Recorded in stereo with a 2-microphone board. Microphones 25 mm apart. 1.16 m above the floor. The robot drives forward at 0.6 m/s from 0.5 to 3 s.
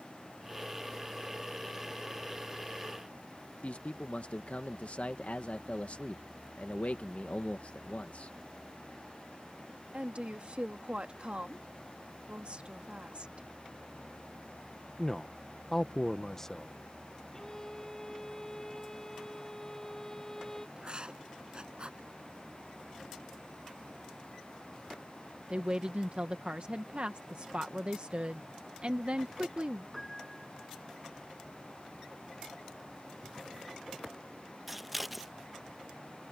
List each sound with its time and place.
3.6 s a man speaking: 65° left (ahead or behind)
9.9 s a woman speaking: 50° right (ahead or behind)
15.0 s a man speaking: 20° left (ahead or behind)
17.3 s a violin: 20° left (ahead or behind)
20.8 s writing: 40° right (ahead or behind)
25.5 s a woman speaking: 45° right (ahead or behind)
29.9 s a piano: 5° left (ahead or behind)
34.7 s scissors: 5° right (ahead or behind)